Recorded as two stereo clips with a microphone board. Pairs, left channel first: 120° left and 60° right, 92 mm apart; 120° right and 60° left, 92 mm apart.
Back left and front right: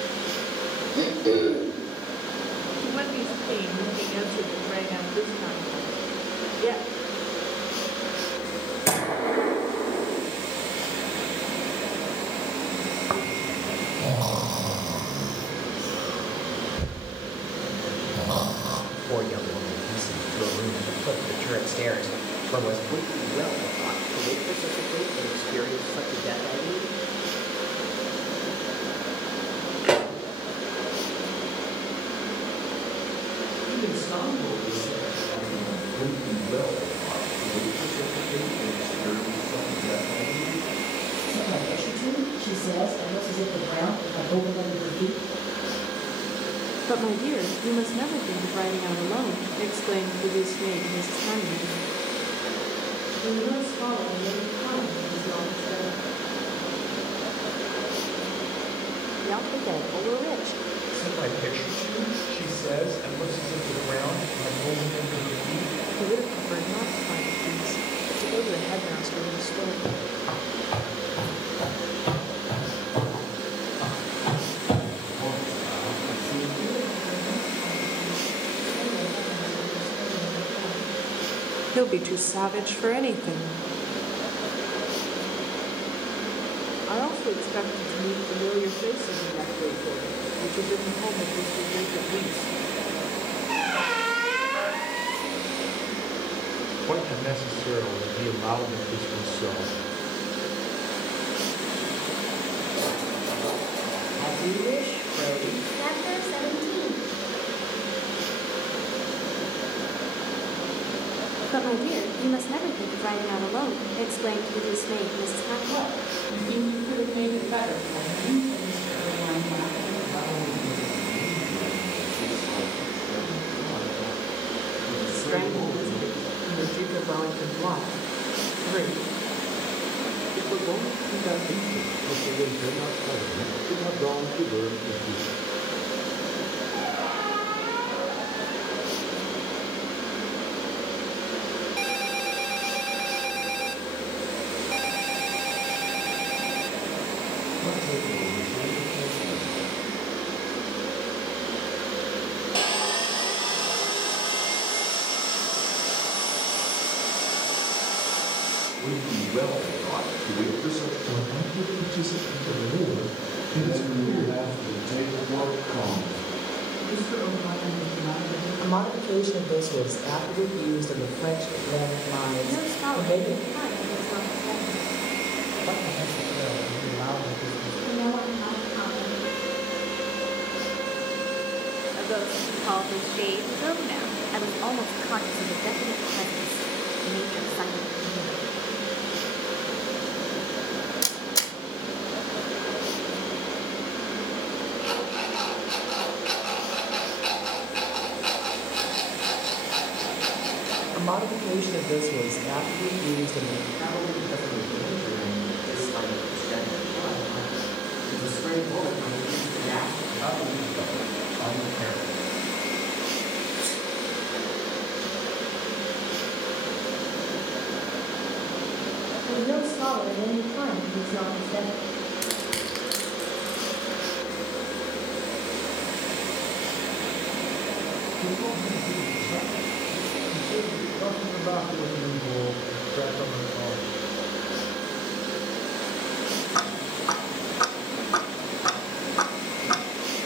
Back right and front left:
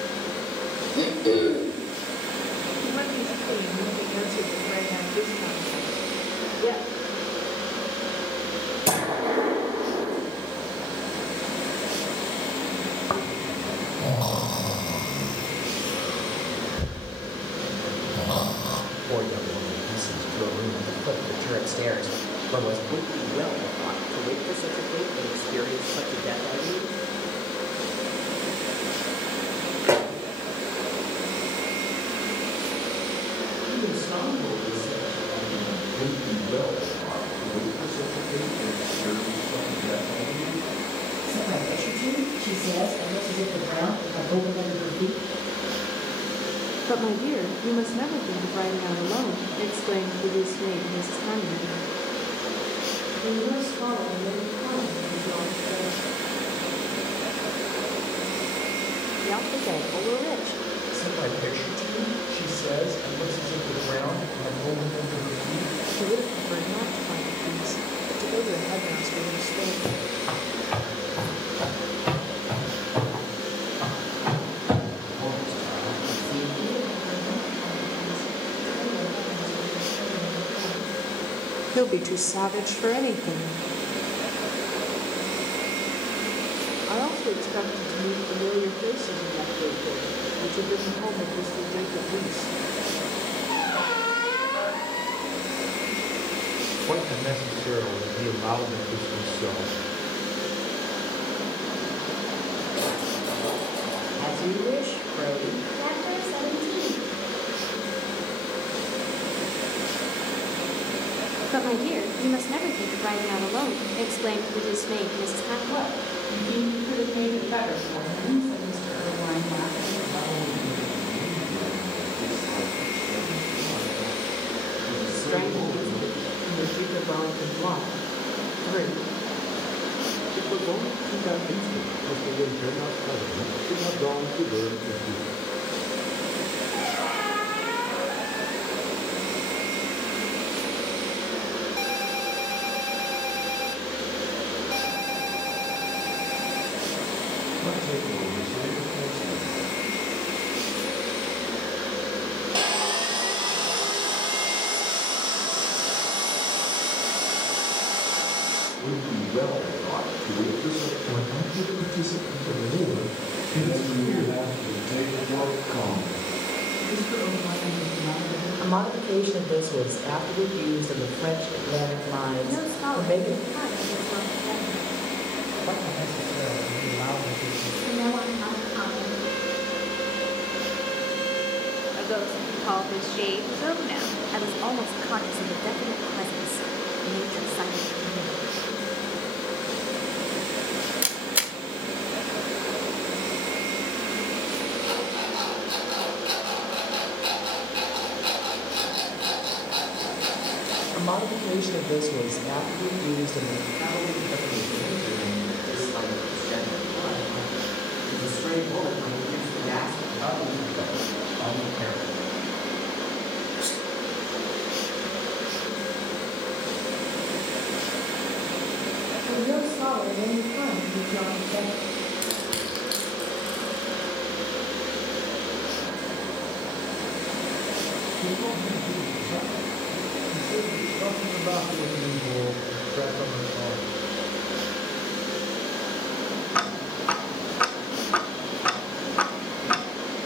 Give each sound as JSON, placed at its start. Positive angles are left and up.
{"t": 0.9, "sound": "throat clearing", "azimuth_deg": -105, "distance_m": 6.0}
{"t": 2.8, "sound": "a woman speaking", "azimuth_deg": -120, "distance_m": 1.1}
{"t": 8.9, "sound": "a gunshot", "azimuth_deg": 60, "distance_m": 5.5}
{"t": 13.1, "sound": "snoring", "azimuth_deg": -95, "distance_m": 1.0}
{"t": 18.9, "sound": "a man speaking", "azimuth_deg": 45, "distance_m": 1.9}
{"t": 22.9, "sound": "a man speaking", "azimuth_deg": 5, "distance_m": 1.0}
{"t": 29.8, "sound": "a pop", "azimuth_deg": 15, "distance_m": 1.3}
{"t": 33.7, "sound": "a man speaking", "azimuth_deg": 65, "distance_m": 5.5}
{"t": 36.0, "sound": "a man speaking", "azimuth_deg": -170, "distance_m": 3.5}
{"t": 41.3, "sound": "a man speaking", "azimuth_deg": 100, "distance_m": 5.0}
{"t": 46.9, "sound": "a woman speaking", "azimuth_deg": -155, "distance_m": 0.8}
{"t": 53.2, "sound": "a woman speaking", "azimuth_deg": 50, "distance_m": 6.5}
{"t": 59.2, "sound": "a woman speaking", "azimuth_deg": -80, "distance_m": 0.8}
{"t": 60.9, "sound": "a man speaking", "azimuth_deg": -165, "distance_m": 2.5}
{"t": 66.0, "sound": "a woman speaking", "azimuth_deg": 40, "distance_m": 0.8}
{"t": 69.8, "sound": "footsteps", "azimuth_deg": 170, "distance_m": 2.5}
{"t": 75.2, "sound": "a man speaking", "azimuth_deg": 65, "distance_m": 2.5}
{"t": 76.5, "sound": "a woman speaking", "azimuth_deg": -125, "distance_m": 6.0}
{"t": 81.8, "sound": "a woman speaking", "azimuth_deg": -110, "distance_m": 0.9}
{"t": 86.9, "sound": "a woman speaking", "azimuth_deg": 65, "distance_m": 1.0}
{"t": 93.5, "sound": "a squeak", "azimuth_deg": -145, "distance_m": 0.7}
{"t": 96.9, "sound": "a man speaking", "azimuth_deg": 5, "distance_m": 1.2}
{"t": 102.8, "sound": "a drawer", "azimuth_deg": -100, "distance_m": 6.0}
{"t": 104.2, "sound": "a woman speaking", "azimuth_deg": 5, "distance_m": 1.7}
{"t": 105.8, "sound": "a woman speaking", "azimuth_deg": 55, "distance_m": 2.5}
{"t": 111.5, "sound": "a woman speaking", "azimuth_deg": 135, "distance_m": 0.8}
{"t": 115.7, "sound": "a woman speaking", "azimuth_deg": -80, "distance_m": 4.0}
{"t": 120.1, "sound": "a man speaking", "azimuth_deg": 70, "distance_m": 4.0}
{"t": 125.1, "sound": "a woman speaking", "azimuth_deg": -105, "distance_m": 1.7}
{"t": 130.4, "sound": "a man speaking", "azimuth_deg": -105, "distance_m": 1.0}
{"t": 136.7, "sound": "a squeak", "azimuth_deg": -50, "distance_m": 2.5}
{"t": 141.8, "sound": "a ringtone", "azimuth_deg": 35, "distance_m": 1.0}
{"t": 147.6, "sound": "a man speaking", "azimuth_deg": 150, "distance_m": 3.5}
{"t": 152.6, "sound": "sawing", "azimuth_deg": 90, "distance_m": 2.0}
{"t": 158.8, "sound": "a man speaking", "azimuth_deg": -155, "distance_m": 4.5}
{"t": 161.1, "sound": "a man speaking", "azimuth_deg": -60, "distance_m": 3.5}
{"t": 163.5, "sound": "a man speaking", "azimuth_deg": -115, "distance_m": 5.0}
{"t": 166.8, "sound": "a woman speaking", "azimuth_deg": -170, "distance_m": 4.0}
{"t": 168.6, "sound": "a woman speaking", "azimuth_deg": 125, "distance_m": 1.7}
{"t": 172.3, "sound": "a woman speaking", "azimuth_deg": -175, "distance_m": 1.3}
{"t": 175.7, "sound": "a man speaking", "azimuth_deg": -90, "distance_m": 2.5}
{"t": 177.9, "sound": "a woman speaking", "azimuth_deg": 125, "distance_m": 4.0}
{"t": 179.2, "sound": "a violin", "azimuth_deg": 55, "distance_m": 1.3}
{"t": 181.9, "sound": "a woman speaking", "azimuth_deg": -65, "distance_m": 0.8}
{"t": 184.3, "sound": "a woman speaking", "azimuth_deg": 60, "distance_m": 0.8}
{"t": 191.0, "sound": "a camera shutter", "azimuth_deg": 120, "distance_m": 0.8}
{"t": 194.8, "sound": "an alarm clock", "azimuth_deg": 35, "distance_m": 2.5}
{"t": 200.9, "sound": "a woman speaking", "azimuth_deg": -120, "distance_m": 1.4}
{"t": 203.8, "sound": "a man speaking", "azimuth_deg": -175, "distance_m": 5.0}
{"t": 210.1, "sound": "a man speaking", "azimuth_deg": 10, "distance_m": 5.5}
{"t": 213.6, "sound": "a sneeze", "azimuth_deg": -130, "distance_m": 5.5}
{"t": 219.3, "sound": "a woman speaking", "azimuth_deg": 30, "distance_m": 1.6}
{"t": 222.2, "sound": "crushing", "azimuth_deg": 35, "distance_m": 2.0}
{"t": 228.2, "sound": "a man speaking", "azimuth_deg": -150, "distance_m": 3.5}
{"t": 231.0, "sound": "a man speaking", "azimuth_deg": 85, "distance_m": 1.9}
{"t": 236.6, "sound": "ticking", "azimuth_deg": 165, "distance_m": 0.7}